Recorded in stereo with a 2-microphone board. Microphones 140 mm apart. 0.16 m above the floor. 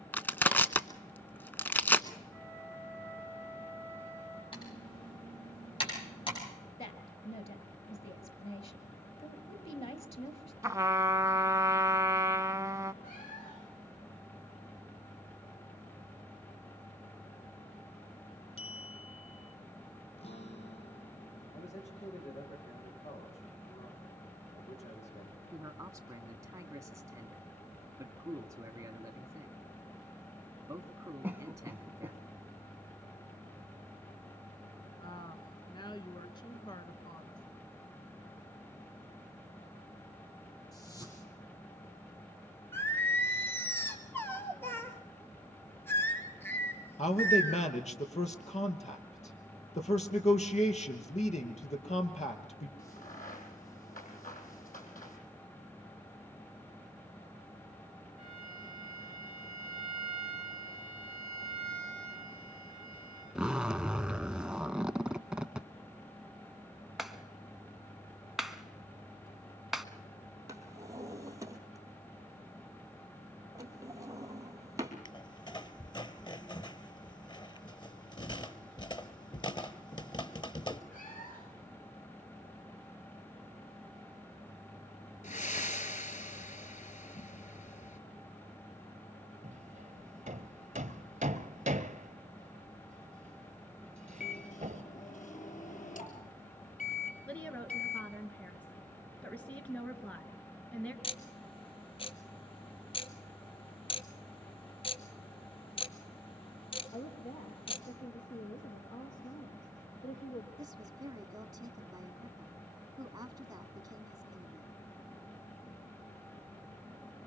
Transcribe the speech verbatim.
That, no doubt, is the explanation. Though it would be nice to know for I was educated at Upper County College, at which I was young. We were offspring of Tigris' tender, but cruel to every other living thing. Both cruel and tender together. Ah, now you are too hard upon us. How had they managed the first contact, the first negotiations leading to the compact be- Lydia wrote to her father in Paris, but received no reply, and there... I looked back, expecting to see Elizabeth all smiles, but if you will... This was very ill taken by Agrippa, who after that became his enemy.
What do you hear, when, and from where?
0.1 s crushing: 15° left (ahead or behind), 0.8 m
2.3 s a flute: 15° left (ahead or behind), 8.5 m
4.5 s typing on a keyboard: 40° left (ahead or behind), 9.5 m
6.8 s a woman speaking: 45° left (ahead or behind), 2.5 m
10.6 s a trumpet: 20° right (ahead or behind), 0.7 m
13.0 s a cat meowing: 70° left (ahead or behind), 5.5 m
18.6 s a bell: 45° left (ahead or behind), 1.6 m
20.2 s a guitar: 50° left (ahead or behind), 2 m
21.5 s a man speaking: 55° left (ahead or behind), 8.5 m
25.5 s a man speaking: 20° right (ahead or behind), 1.1 m
31.2 s a cough: 15° right (ahead or behind), 1.2 m
35.0 s a woman speaking: 35° left (ahead or behind), 1.6 m
40.7 s a whoosh: 25° left (ahead or behind), 5.5 m
42.7 s singing: 15° left (ahead or behind), 2.0 m
47.0 s a man speaking: 55° left (ahead or behind), 3 m
52.8 s a crack: 75° left (ahead or behind), 4.5 m
58.2 s a violin: 55° left (ahead or behind), 9.5 m
63.4 s a zipper: 5° right (ahead or behind), 0.6 m
67.0 s a clap: centre (ahead or behind), 1.3 m
70.5 s a drawer: 25° right (ahead or behind), 2.5 m
75.0 s a squeak: 35° left (ahead or behind), 1.3 m
80.9 s a cat meowing: 70° left (ahead or behind), 9 m
85.2 s breathing: 65° left (ahead or behind), 0.9 m
89.4 s hammering: 65° right (ahead or behind), 1.1 m
94.2 s a microwave: 65° left (ahead or behind), 3 m
97.3 s a woman speaking: 10° left (ahead or behind), 2.5 m
101.0 s ticking: 40° left (ahead or behind), 0.9 m
106.9 s a woman speaking: 70° left (ahead or behind), 3 m
110.6 s a woman speaking: 25° right (ahead or behind), 1.1 m